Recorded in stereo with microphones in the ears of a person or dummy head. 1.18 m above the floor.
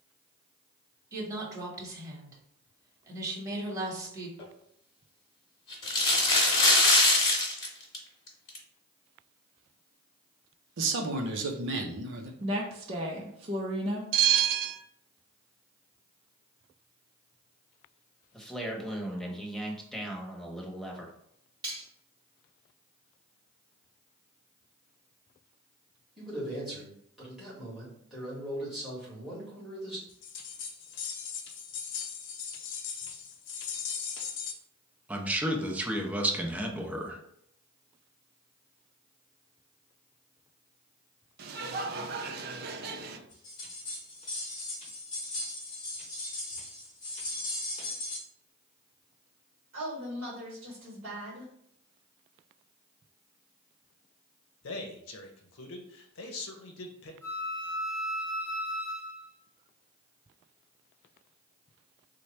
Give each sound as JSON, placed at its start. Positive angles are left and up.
{"t": 1.1, "sound": "a woman speaking", "side_deg": -15, "distance_m": 1.0}
{"t": 4.4, "sound": "crumpling", "side_deg": 30, "distance_m": 1.2}
{"t": 10.8, "sound": "a man speaking", "side_deg": -70, "distance_m": 0.7}
{"t": 12.4, "sound": "a woman speaking", "side_deg": -30, "distance_m": 0.5}
{"t": 14.1, "sound": "a bell", "side_deg": -75, "distance_m": 0.5}
{"t": 18.3, "sound": "a man speaking", "side_deg": 5, "distance_m": 0.9}
{"t": 21.6, "sound": "cutlery clinking", "side_deg": -25, "distance_m": 1.1}
{"t": 26.2, "sound": "a man speaking", "side_deg": -5, "distance_m": 1.6}
{"t": 30.1, "sound": "a bell", "side_deg": 60, "distance_m": 0.6}
{"t": 35.1, "sound": "a man speaking", "side_deg": -5, "distance_m": 0.6}
{"t": 41.4, "sound": "laughter", "side_deg": -50, "distance_m": 0.7}
{"t": 43.3, "sound": "a bell", "side_deg": 25, "distance_m": 0.9}
{"t": 49.7, "sound": "a woman speaking", "side_deg": -50, "distance_m": 1.3}
{"t": 54.6, "sound": "a man speaking", "side_deg": 70, "distance_m": 0.7}
{"t": 57.2, "sound": "a flute", "side_deg": 10, "distance_m": 1.1}